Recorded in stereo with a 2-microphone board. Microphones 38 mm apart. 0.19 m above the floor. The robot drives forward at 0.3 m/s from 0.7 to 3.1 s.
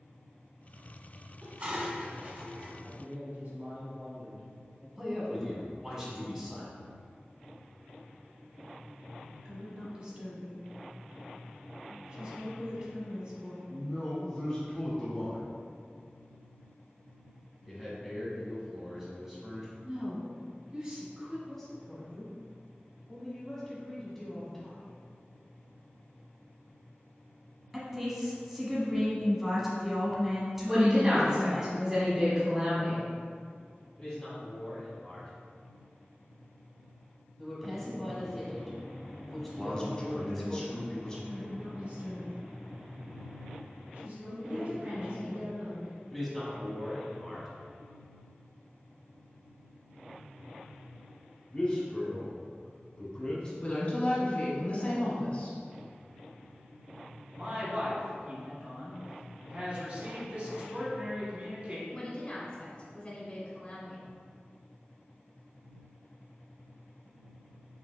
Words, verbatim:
Again his mind wandered. "Play up with you. Why should you be silent?" "I would not disturb you." She spoke with a tremulous voice. "No, there's a toilet behind." It had bare deal floors and was furnished. "No, Lucy, quick, we'll support you. Only you must agree to do all the talking." At this, Sigurd Ring invited the old man to What he did not expect was any big calamity. But is not war an art? We were passing by the field, which the Lots of joints and screws. "I would not disturb you." She spoke with Leave Francie alone. But is not war an art? This girl, the prince. We learned telegraphy in the same office. "My wife," he went on, "has received this extraordinary communication." What he did not expect was any big calamity.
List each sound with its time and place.
1.4 s dishes clattering: 35° right (ahead or behind), 0.8 m
2.8 s a man speaking: 50° right (ahead or behind), 1.8 m
5.0 s a man speaking: 20° right (ahead or behind), 1.4 m
9.4 s a woman speaking: 25° right (ahead or behind), 1.1 m
13.7 s a man speaking: 15° left (ahead or behind), 1.1 m
17.7 s a man speaking: 15° right (ahead or behind), 1.8 m
19.8 s a woman speaking: 35° right (ahead or behind), 1.2 m
21.5 s a woman speaking: 5° left (ahead or behind), 1.1 m
27.7 s a woman speaking: 5° right (ahead or behind), 1.2 m
30.7 s a woman speaking: 20° right (ahead or behind), 1.5 m
34.0 s a man speaking: 20° left (ahead or behind), 1.8 m
37.4 s a woman speaking: 5° left (ahead or behind), 1.0 m
39.6 s a man speaking: 20° left (ahead or behind), 1.1 m
41.3 s a woman speaking: 55° right (ahead or behind), 1.9 m
44.5 s a woman speaking: 45° right (ahead or behind), 1.9 m
46.1 s a man speaking: 5° right (ahead or behind), 1.2 m
51.5 s a man speaking: 25° left (ahead or behind), 1.3 m
53.6 s a woman speaking: 35° left (ahead or behind), 1.5 m
57.4 s a man speaking: 40° right (ahead or behind), 1.3 m
61.9 s a woman speaking: 25° left (ahead or behind), 1.1 m